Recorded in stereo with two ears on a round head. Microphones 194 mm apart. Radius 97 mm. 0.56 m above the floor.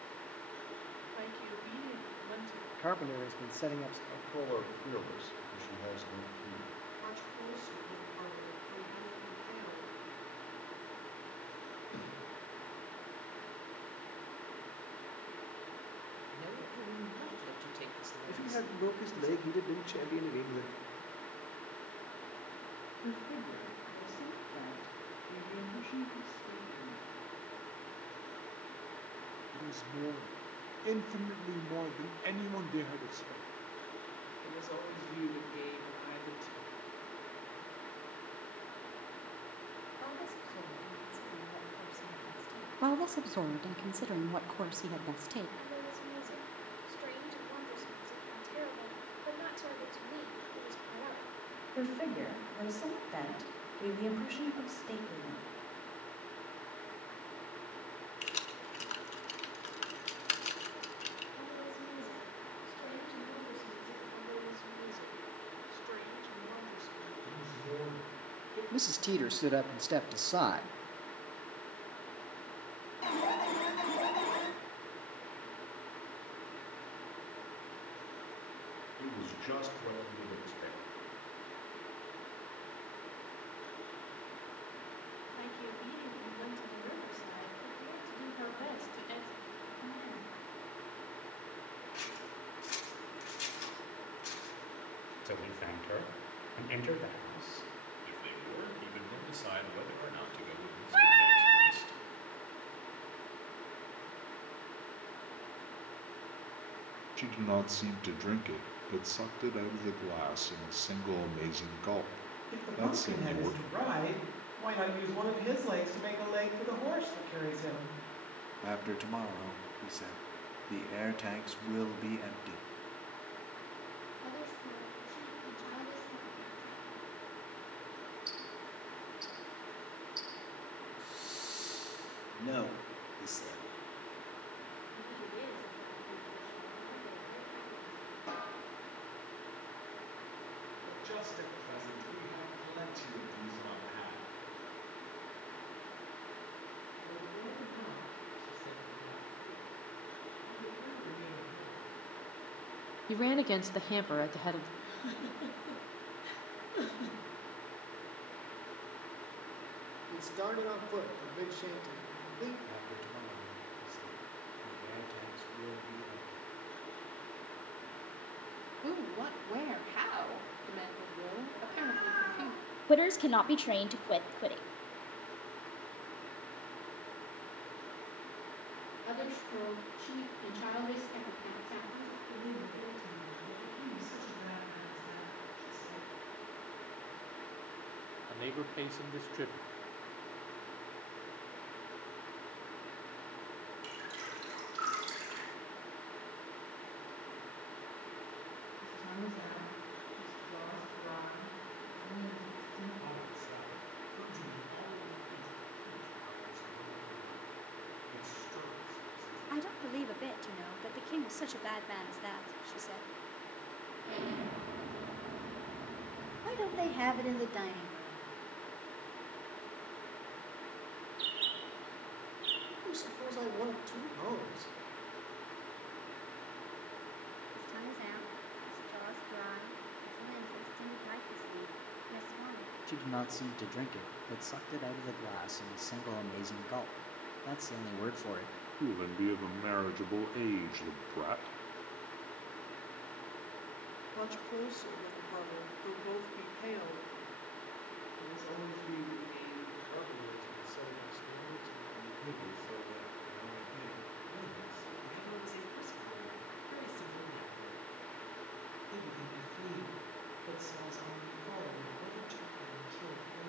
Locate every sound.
1.1 s a woman speaking: 50° right (ahead or behind), 2 m
2.7 s a man speaking: 10° left (ahead or behind), 0.7 m
4.1 s a man speaking: 30° left (ahead or behind), 2 m
7.0 s a woman speaking: 75° right (ahead or behind), 4.5 m
11.9 s a thud: 55° left (ahead or behind), 4.5 m
16.3 s a woman speaking: 40° right (ahead or behind), 1.8 m
18.3 s a man speaking: 50° left (ahead or behind), 1.2 m
23.0 s a woman speaking: 50° left (ahead or behind), 1.6 m
29.5 s a man speaking: 15° right (ahead or behind), 0.7 m
34.4 s a woman speaking: 35° left (ahead or behind), 2 m
40.0 s a woman speaking: 25° left (ahead or behind), 3 m
42.8 s a woman speaking: 25° right (ahead or behind), 0.6 m
45.6 s a woman speaking: 40° right (ahead or behind), 2.5 m
51.8 s a woman speaking: centre (ahead or behind), 3.5 m
58.2 s keys jangling: 35° left (ahead or behind), 1.0 m
61.4 s a woman speaking: 25° left (ahead or behind), 9.5 m
64.1 s a woman speaking: 70° right (ahead or behind), 2 m
67.2 s a man speaking: 15° right (ahead or behind), 3 m
68.7 s a man speaking: 20° right (ahead or behind), 0.6 m
73.0 s an alarm: 35° left (ahead or behind), 2.0 m
79.0 s a man speaking: 75° left (ahead or behind), 4.5 m
85.4 s a woman speaking: 40° left (ahead or behind), 4 m
91.9 s scissors: 75° left (ahead or behind), 3.5 m
95.2 s a man speaking: 50° left (ahead or behind), 3 m
98.0 s a man speaking: 40° right (ahead or behind), 2.5 m
100.9 s singing: 25° right (ahead or behind), 0.8 m
107.2 s a man speaking: 30° right (ahead or behind), 1.0 m
112.5 s a man speaking: 10° right (ahead or behind), 4.5 m
118.6 s a man speaking: 5° right (ahead or behind), 1.1 m
124.2 s a woman speaking: 20° left (ahead or behind), 9.5 m
128.3 s ticking: 5° right (ahead or behind), 7 m
131.0 s a hiss: centre (ahead or behind), 9.5 m
132.3 s a man speaking: 35° left (ahead or behind), 1.3 m
134.9 s a woman speaking: 50° left (ahead or behind), 2.5 m
138.3 s a snare drum: 15° left (ahead or behind), 5 m
140.8 s a man speaking: 60° right (ahead or behind), 5.5 m
147.0 s a woman speaking: 80° left, 5 m
153.1 s a woman speaking: 20° left (ahead or behind), 0.6 m
154.8 s a giggle: 50° left (ahead or behind), 1.7 m
160.1 s a man speaking: 20° right (ahead or behind), 2.5 m
162.7 s a man speaking: 25° right (ahead or behind), 3 m
168.8 s a woman speaking: 30° right (ahead or behind), 1.5 m
171.5 s a cat meowing: 25° right (ahead or behind), 8.5 m
172.9 s a woman speaking: 25° left (ahead or behind), 0.6 m
179.1 s a woman speaking: 50° left (ahead or behind), 1.9 m
181.9 s a woman speaking: 75° right (ahead or behind), 10 m
188.3 s a man speaking: 10° right (ahead or behind), 0.8 m
193.8 s dripping: 85° right, 7.5 m
198.8 s a woman speaking: 20° left (ahead or behind), 8 m
203.0 s a man speaking: 75° right (ahead or behind), 6.5 m
209.5 s a woman speaking: centre (ahead or behind), 0.8 m
214.1 s an explosion: 30° right (ahead or behind), 1.1 m
216.4 s a woman speaking: 10° right (ahead or behind), 1.3 m
221.2 s a bird: 65° right (ahead or behind), 1.8 m
222.7 s a man speaking: 20° right (ahead or behind), 2.5 m
227.6 s a woman speaking: 50° right (ahead or behind), 0.9 m
232.9 s a man speaking: 15° left (ahead or behind), 0.8 m
238.8 s a man speaking: 20° right (ahead or behind), 0.6 m
244.2 s a woman speaking: 40° left (ahead or behind), 1.4 m
248.2 s a woman speaking: 40° left (ahead or behind), 9.5 m
249.8 s a man speaking: 60° left (ahead or behind), 2.5 m
251.9 s a man speaking: 15° right (ahead or behind), 5.5 m
255.0 s a man speaking: 80° left, 4 m
258.9 s a woman speaking: 35° right (ahead or behind), 5 m